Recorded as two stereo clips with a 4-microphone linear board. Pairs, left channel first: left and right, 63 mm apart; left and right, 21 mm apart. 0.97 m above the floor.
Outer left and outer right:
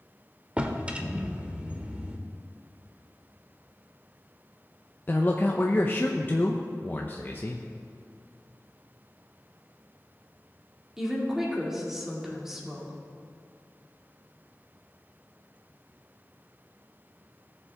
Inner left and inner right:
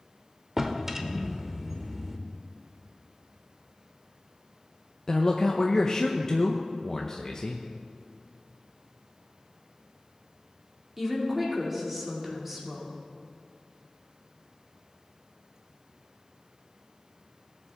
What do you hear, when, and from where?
0.6 s a drawer: 20° right (ahead or behind), 0.8 m
5.1 s a man speaking: 30° left (ahead or behind), 0.6 m
11.0 s a woman speaking: 10° right (ahead or behind), 2 m